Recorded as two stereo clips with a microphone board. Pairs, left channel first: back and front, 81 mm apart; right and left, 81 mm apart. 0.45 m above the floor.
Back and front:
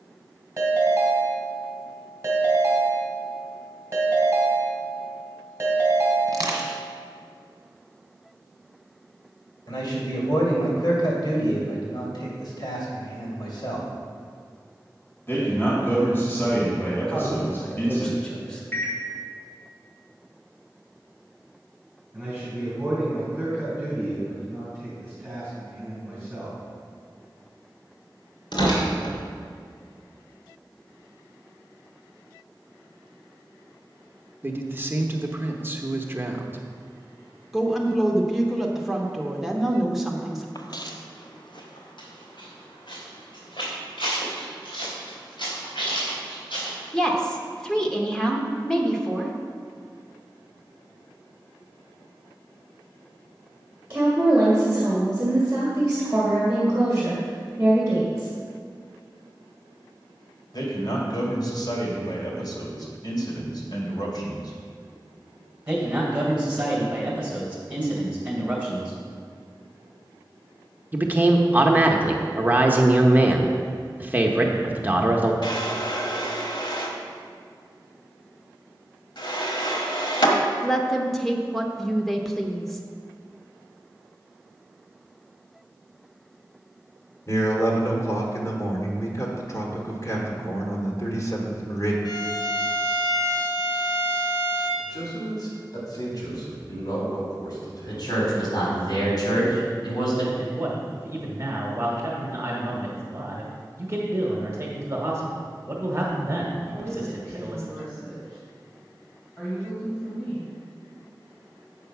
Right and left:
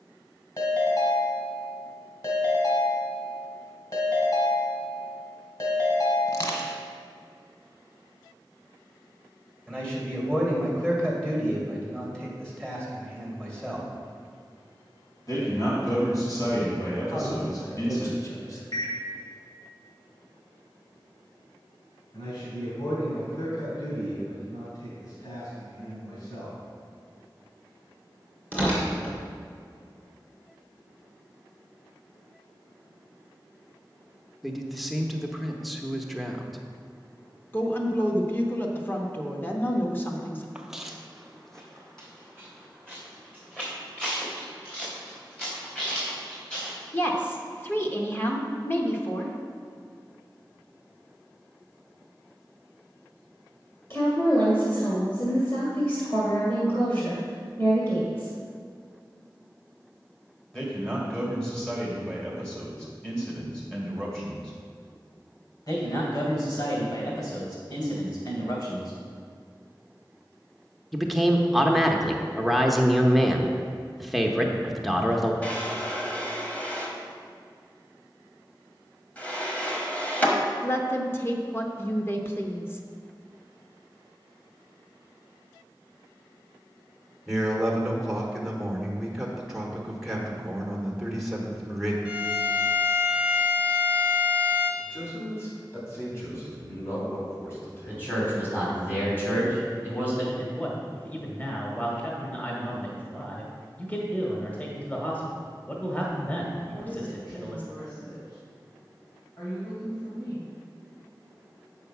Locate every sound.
0.6 s a ringtone: 60° right, 1.9 m
6.3 s crushing: 45° right, 1.5 m
9.7 s a man speaking: 170° right, 2.5 m
15.3 s a man speaking: 120° right, 2 m
17.1 s a man speaking: 100° right, 1.5 m
18.7 s a microwave: 115° right, 1.4 m
22.1 s a man speaking: 65° right, 3.5 m
28.5 s tearing paper: 165° right, 2.5 m
34.4 s a man speaking: straight ahead, 0.8 m
37.5 s a woman speaking: 80° right, 0.9 m
40.5 s footsteps: 165° left, 0.7 m; by 46.8 s 165° right, 5.5 m
46.9 s a woman speaking: 105° right, 1.0 m
53.9 s a woman speaking: 55° right, 1.9 m
60.5 s a man speaking: 170° right, 2.5 m
65.7 s a man speaking: 65° right, 2.5 m
70.9 s a man speaking: straight ahead, 0.8 m
75.4 s a drawer: 160° right, 1.1 m
80.6 s a woman speaking: 95° right, 0.8 m
87.3 s a man speaking: 175° left, 1.4 m
92.0 s a violin: 165° left, 1.1 m
94.8 s a man speaking: 145° right, 3 m
97.9 s a man speaking: 155° right, 3.5 m
100.4 s a man speaking: 30° right, 1.3 m
106.7 s a woman speaking: 115° right, 2.5 m